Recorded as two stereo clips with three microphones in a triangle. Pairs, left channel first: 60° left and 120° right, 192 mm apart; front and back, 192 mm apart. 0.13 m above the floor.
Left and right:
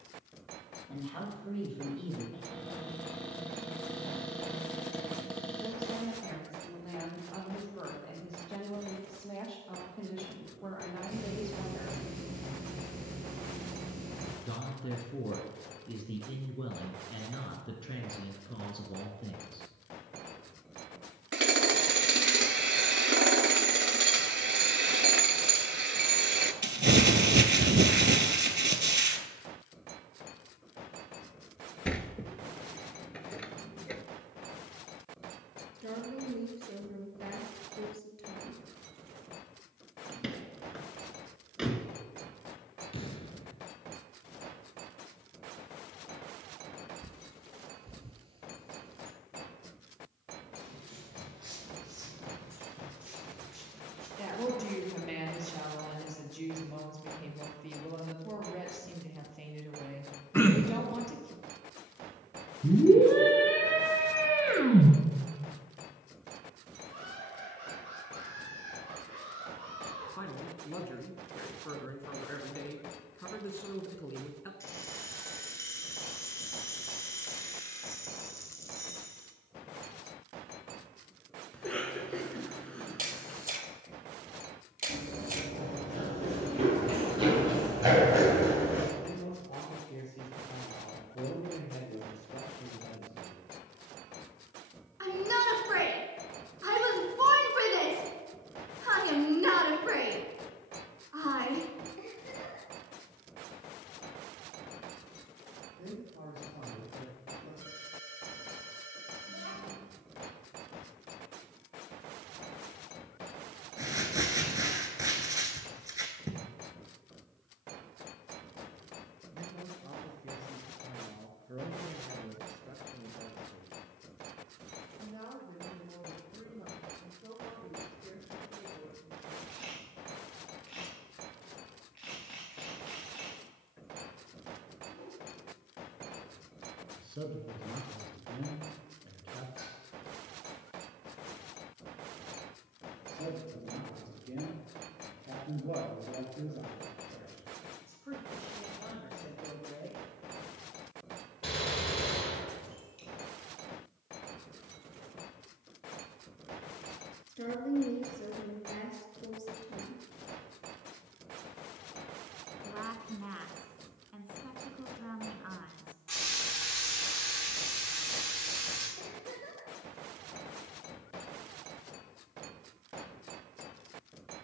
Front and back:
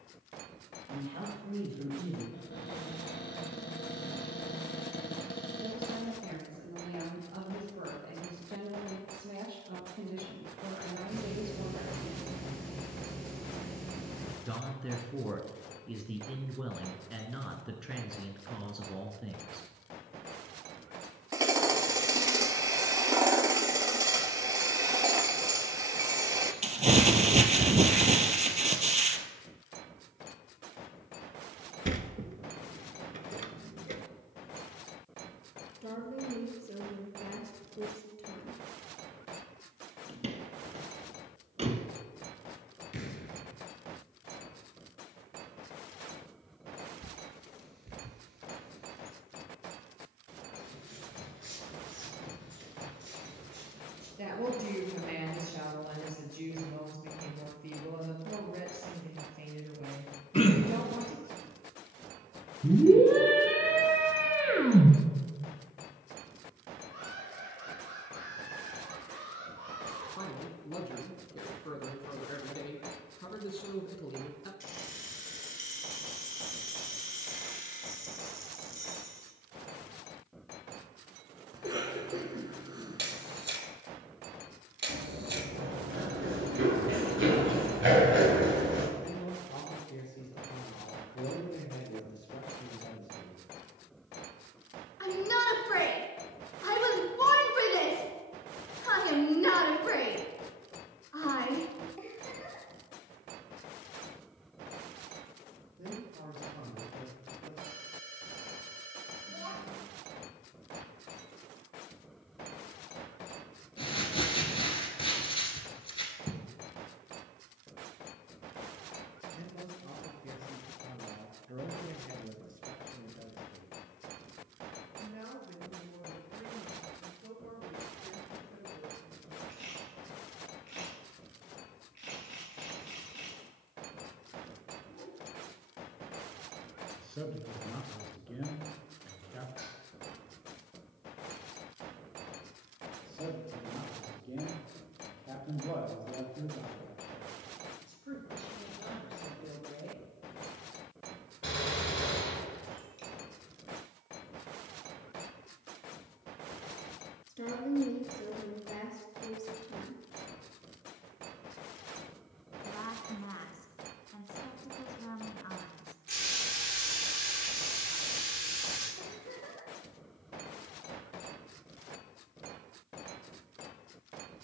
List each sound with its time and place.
0.9 s a man speaking: 145° left, 4.5 m
2.3 s a cupboard door: 25° right, 1.2 m
5.6 s a woman speaking: 145° left, 4 m
11.1 s a hiss: 85° right, 2.5 m
14.5 s a man speaking: 95° left, 1.4 m
21.3 s hammering: 110° right, 0.5 m
26.6 s crumpling: 130° right, 0.8 m
31.9 s a sliding door: 140° left, 0.6 m
35.8 s a woman speaking: 135° right, 2 m
40.1 s a door slam: 155° left, 0.9 m
42.9 s an explosion: 5° left, 0.7 m
47.0 s a bird: 175° right, 0.6 m
50.5 s footsteps: straight behind, 4.5 m; by 54.1 s 145° left, 4 m
54.2 s a woman speaking: 150° left, 2.5 m
60.3 s throat clearing: 5° right, 1.0 m
62.6 s a scream: 115° left, 1.8 m
66.9 s laughter: 175° right, 3 m
70.2 s a man speaking: straight ahead, 1.1 m
74.6 s keys jangling: 10° right, 1.4 m
81.5 s a cough: 140° left, 1.2 m
83.0 s a camera shutter: 160° right, 1.1 m
84.9 s running footsteps: 160° right, 4.5 m; by 88.9 s 160° left, 4.5 m
89.0 s a man speaking: 10° left, 3.5 m
95.0 s a shout: 60° right, 1.4 m
102.0 s a giggle: 80° left, 2.5 m
105.8 s a man speaking: 150° right, 3.5 m
107.6 s a ringtone: 140° left, 1.9 m
109.3 s a child speaking: 115° right, 3 m
113.8 s crumpling: 50° right, 1.3 m
119.3 s a man speaking: 175° left, 1.6 m
125.0 s a woman speaking: 175° left, 3 m
129.5 s a camera shutter: 150° left, 5 m
134.9 s a whoosh: 20° left, 2.5 m
137.0 s a man speaking: 85° right, 1.4 m
139.6 s dishes clattering: 165° right, 4.5 m
143.0 s a man speaking: 120° right, 3 m
147.8 s a man speaking: 160° left, 4.5 m
151.4 s a gunshot: straight ahead, 3 m
157.3 s a woman speaking: 30° left, 2 m
162.6 s a woman speaking: 45° right, 1.2 m
166.1 s frying: 145° left, 5.5 m
169.0 s a giggle: 10° left, 3.5 m